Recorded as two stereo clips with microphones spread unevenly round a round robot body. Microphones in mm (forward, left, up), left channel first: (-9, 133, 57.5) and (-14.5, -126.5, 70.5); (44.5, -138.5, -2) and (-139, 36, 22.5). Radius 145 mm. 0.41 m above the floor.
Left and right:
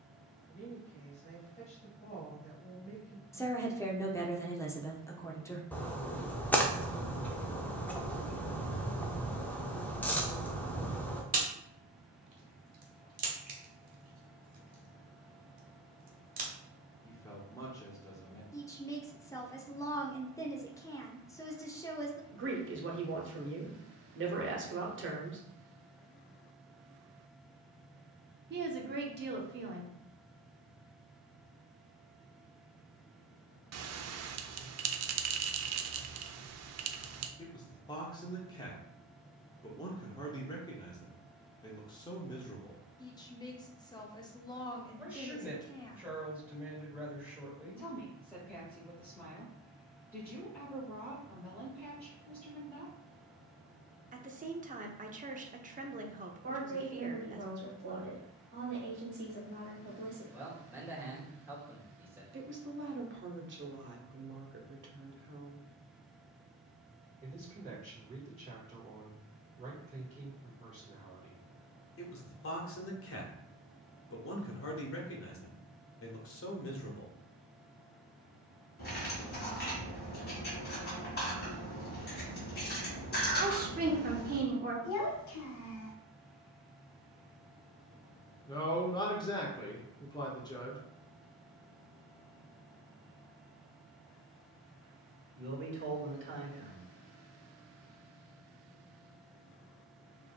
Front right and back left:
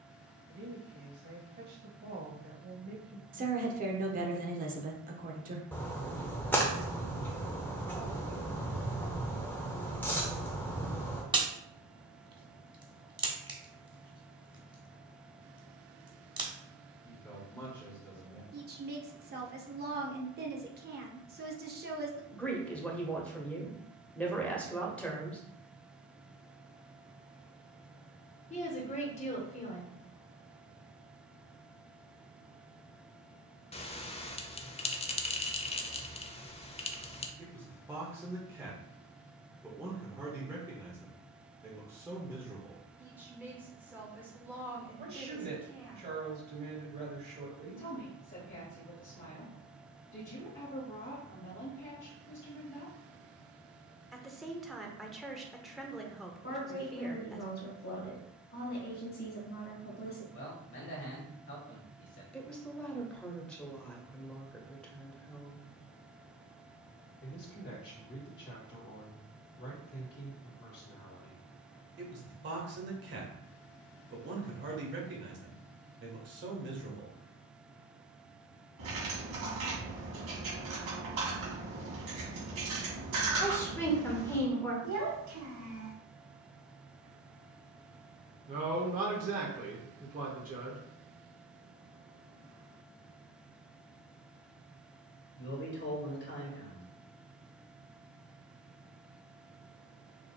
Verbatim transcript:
In any case, I have fetched a ball that will make you... Sarah had fared no better than Elizabeth, according to her. You felt much as does Lance. Each makes itself as long and thin as it can, so as to show us the... Greek is what he wants from you. Never ask about terms. He has a great deal of feeling. It was the fox and the cat, but one could hardly recognize them. They looked so miserable. Each makes itself as long and thin as it can. Charles demanded rather shortly. Tell me, said Patsy with a smile, did you ever rob a melon patch, Mister Macduff? At the same time, I cherished a trembling hope or a great fear. Results were floated on the agencies of modern publicity. Well, lend a hand, help them, he said. It was the latter part of July when Margaret returned home. In this connection, read the chapter on right thinking and personality. It was the fox and the cat, but one could hardly recognize them. They looked so miserable. I scream from pain or... Your turn. No, not exactly, replied the judge. You'll be told when the time comes.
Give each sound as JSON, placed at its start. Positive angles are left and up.
{"t": 0.5, "sound": "a woman speaking", "azimuth_deg": 150, "distance_m": 2.0}
{"t": 3.3, "sound": "a woman speaking", "azimuth_deg": 150, "distance_m": 1.0}
{"t": 5.7, "sound": "a splash", "azimuth_deg": 20, "distance_m": 0.8}
{"t": 11.3, "sound": "a crack", "azimuth_deg": -150, "distance_m": 1.3}
{"t": 17.0, "sound": "a man speaking", "azimuth_deg": 25, "distance_m": 1.5}
{"t": 18.5, "sound": "a woman speaking", "azimuth_deg": 155, "distance_m": 1.0}
{"t": 22.3, "sound": "a man speaking", "azimuth_deg": -125, "distance_m": 1.3}
{"t": 28.5, "sound": "a woman speaking", "azimuth_deg": -75, "distance_m": 0.9}
{"t": 33.7, "sound": "a bell", "azimuth_deg": -105, "distance_m": 0.6}
{"t": 37.4, "sound": "a man speaking", "azimuth_deg": 55, "distance_m": 0.9}
{"t": 43.0, "sound": "a woman speaking", "azimuth_deg": 50, "distance_m": 0.9}
{"t": 45.0, "sound": "a woman speaking", "azimuth_deg": -175, "distance_m": 2.5}
{"t": 47.8, "sound": "a woman speaking", "azimuth_deg": 5, "distance_m": 1.2}
{"t": 54.1, "sound": "a woman speaking", "azimuth_deg": -125, "distance_m": 0.8}
{"t": 56.4, "sound": "a woman speaking", "azimuth_deg": -70, "distance_m": 1.8}
{"t": 60.3, "sound": "a man speaking", "azimuth_deg": -10, "distance_m": 1.9}
{"t": 62.3, "sound": "a woman speaking", "azimuth_deg": -125, "distance_m": 1.3}
{"t": 67.2, "sound": "a man speaking", "azimuth_deg": -35, "distance_m": 1.8}
{"t": 72.0, "sound": "a man speaking", "azimuth_deg": 90, "distance_m": 1.3}
{"t": 78.8, "sound": "cutlery clinking", "azimuth_deg": 140, "distance_m": 2.5}
{"t": 83.4, "sound": "a woman speaking", "azimuth_deg": -110, "distance_m": 1.4}
{"t": 84.8, "sound": "a child speaking", "azimuth_deg": 100, "distance_m": 1.1}
{"t": 88.5, "sound": "a man speaking", "azimuth_deg": 135, "distance_m": 1.0}
{"t": 95.4, "sound": "a man speaking", "azimuth_deg": -60, "distance_m": 2.0}